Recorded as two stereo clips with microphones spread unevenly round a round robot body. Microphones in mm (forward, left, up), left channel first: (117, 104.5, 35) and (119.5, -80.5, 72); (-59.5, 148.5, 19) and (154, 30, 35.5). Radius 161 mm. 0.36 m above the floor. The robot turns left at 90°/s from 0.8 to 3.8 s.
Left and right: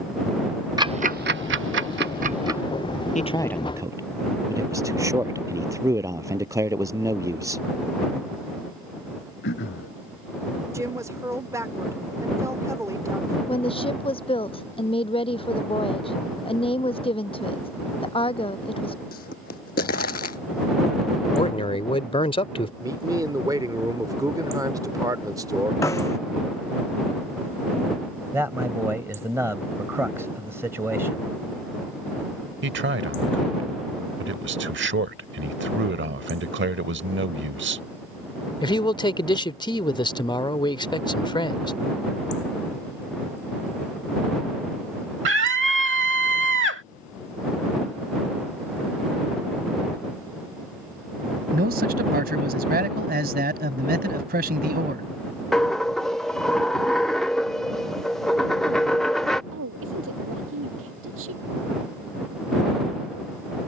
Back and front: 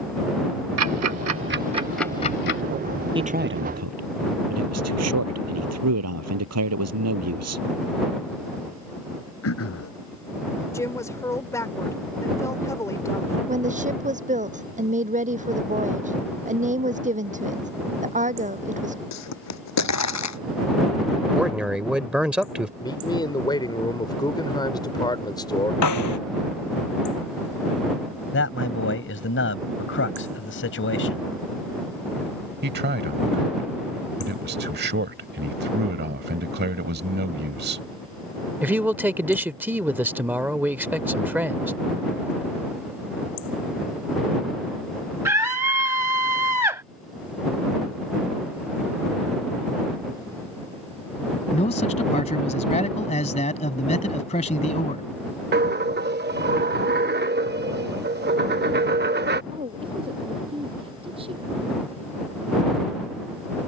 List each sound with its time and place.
0.8 s ticking: 15° right; by 2.6 s straight behind
3.1 s a man speaking: 40° left; by 7.6 s 15° right
9.4 s throat clearing: 125° left
10.7 s a woman speaking: 170° right
13.5 s a woman speaking: 30° left
19.1 s a pop: 145° left
21.4 s a man speaking: 60° left
22.8 s a man speaking: 165° right
25.8 s a snare drum: 170° left
28.3 s a man speaking: 175° right
32.6 s a man speaking: 80° right
38.6 s a man speaking: 55° left
45.2 s a scream: 110° right
51.5 s a man speaking: 140° right
55.5 s a dropped coin: 15° left
59.5 s a woman speaking: 105° right